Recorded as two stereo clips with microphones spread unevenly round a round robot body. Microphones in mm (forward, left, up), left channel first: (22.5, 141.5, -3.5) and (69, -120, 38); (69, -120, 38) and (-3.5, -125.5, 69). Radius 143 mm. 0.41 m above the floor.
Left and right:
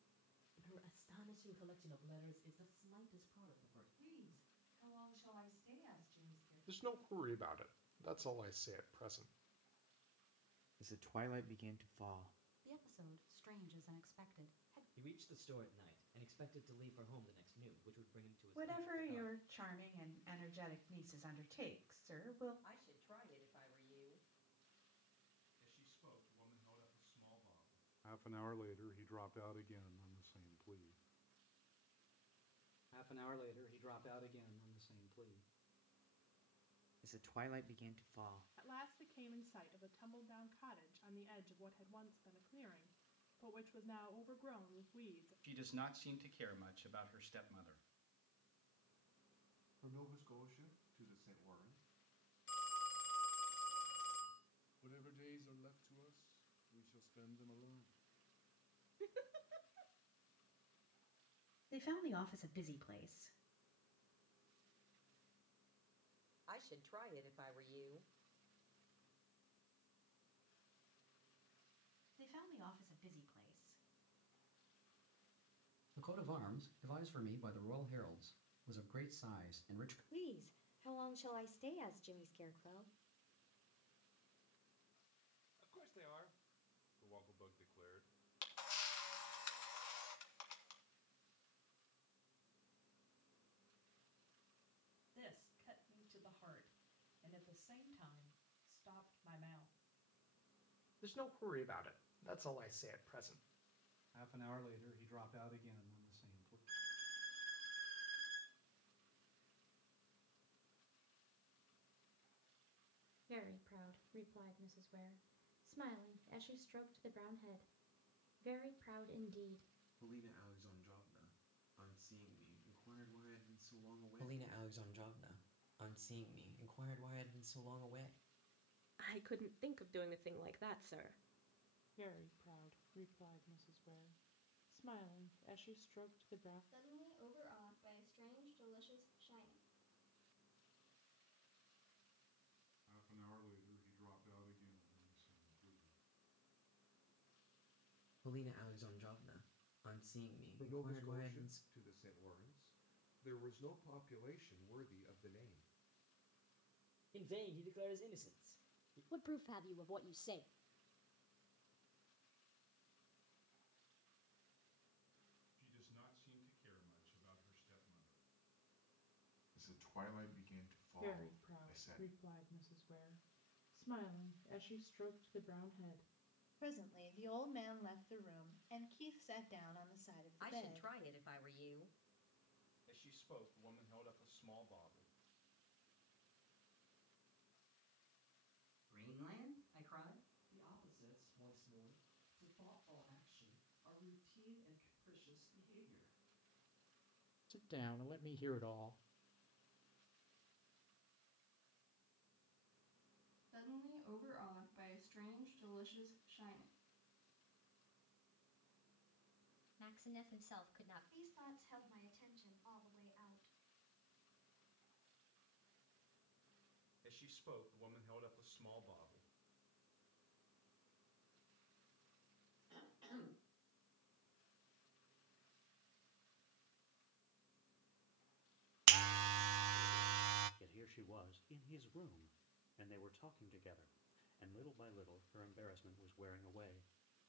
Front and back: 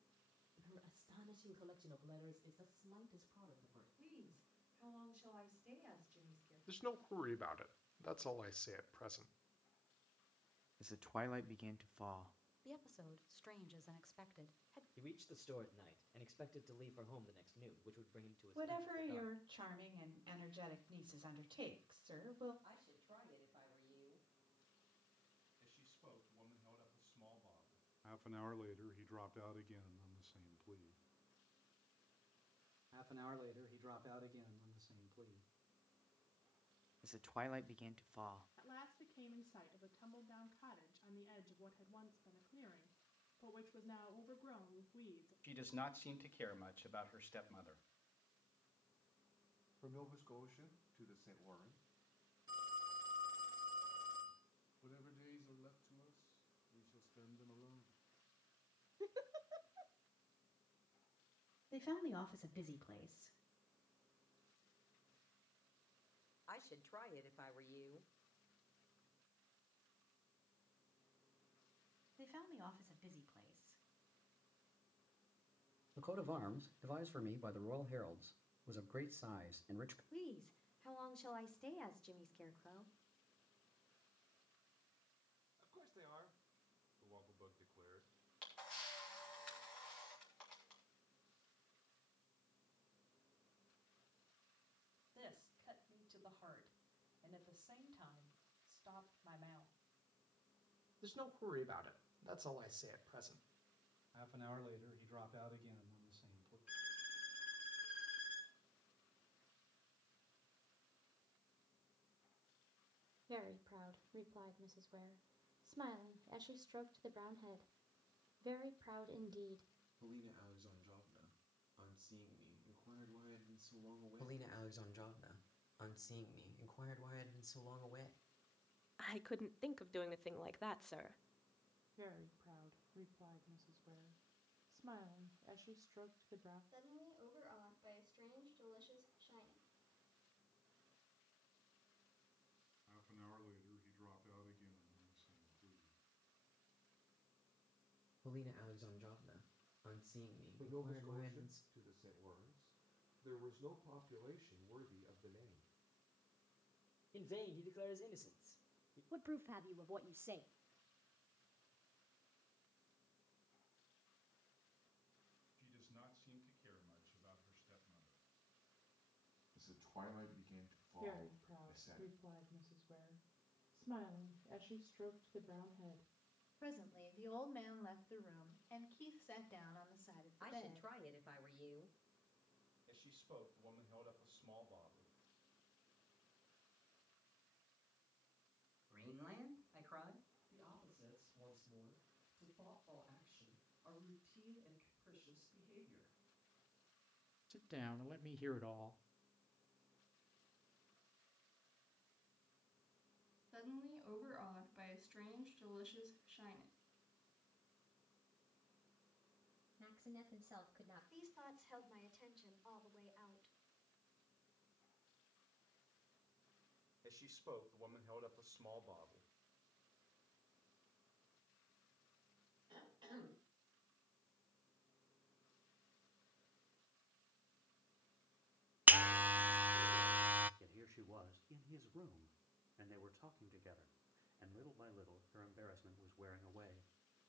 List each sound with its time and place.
0.6 s a woman speaking: 130° left, 1.2 m; by 3.9 s 135° right, 5 m
4.0 s a woman speaking: 105° right, 9 m
6.7 s a man speaking: 10° right, 1.3 m
10.8 s a man speaking: 50° right, 0.8 m
12.7 s a woman speaking: 70° right, 1.8 m
15.0 s a man speaking: 65° right, 1.5 m
18.6 s a woman speaking: 165° right, 2.5 m
22.6 s a woman speaking: 175° left, 3.5 m
25.6 s a man speaking: 130° right, 9 m
28.0 s a man speaking: 45° left, 0.8 m
32.9 s a man speaking: 145° left, 1.7 m
37.0 s a man speaking: 60° right, 0.9 m
38.6 s a woman speaking: 25° left, 2.5 m
45.4 s a man speaking: 45° right, 2 m
49.8 s a man speaking: 75° right, 2.5 m
52.5 s a phone ringing: 120° left, 3 m
54.8 s a man speaking: 50° left, 2 m
59.0 s a giggle: 130° right, 0.9 m
61.7 s a woman speaking: 55° left, 1.7 m
66.5 s a woman speaking: straight ahead, 1.7 m
72.2 s a woman speaking: 110° right, 3.5 m
76.0 s a man speaking: 105° right, 2 m
80.1 s a woman speaking: 55° left, 1.5 m
85.6 s a man speaking: 150° left, 1.7 m
88.4 s a camera shutter: 85° left, 1.8 m
95.2 s a woman speaking: 150° right, 3.5 m
101.0 s a man speaking: 170° left, 1.7 m
104.1 s a man speaking: 160° right, 2.5 m
106.7 s a violin: 105° right, 6.5 m
113.3 s a woman speaking: 140° right, 1.4 m
120.0 s a man speaking: 165° right, 4 m
124.2 s a man speaking: 10° right, 2.5 m
129.0 s a woman speaking: 40° right, 1.0 m
132.0 s a woman speaking: 135° left, 1.1 m
136.7 s a woman speaking: 155° right, 6.5 m
142.9 s a man speaking: 95° right, 6 m
148.2 s a man speaking: 85° left, 1.4 m
150.6 s a man speaking: 140° left, 1.3 m
157.1 s a man speaking: 5° right, 1.6 m
159.1 s a woman speaking: 110° left, 0.7 m
165.6 s a man speaking: 130° right, 6.5 m
169.6 s a man speaking: 140° left, 4 m
171.0 s a woman speaking: 100° left, 1.8 m
176.6 s a woman speaking: 45° left, 2.5 m
180.4 s a woman speaking: 85° left, 2.0 m
182.9 s a man speaking: 165° left, 2.5 m
188.9 s a man speaking: 115° right, 6 m
190.5 s a man speaking: 105° right, 6 m
197.5 s a man speaking: 60° left, 0.9 m
203.5 s a woman speaking: 95° right, 6 m
209.8 s a woman speaking: 110° left, 2.5 m
211.1 s a woman speaking: 90° right, 4.5 m
217.0 s a man speaking: 125° right, 2 m
222.7 s a cough: 155° right, 5 m
228.9 s a buzzer: 90° right, 0.5 m
230.6 s a man speaking: 125° left, 1.3 m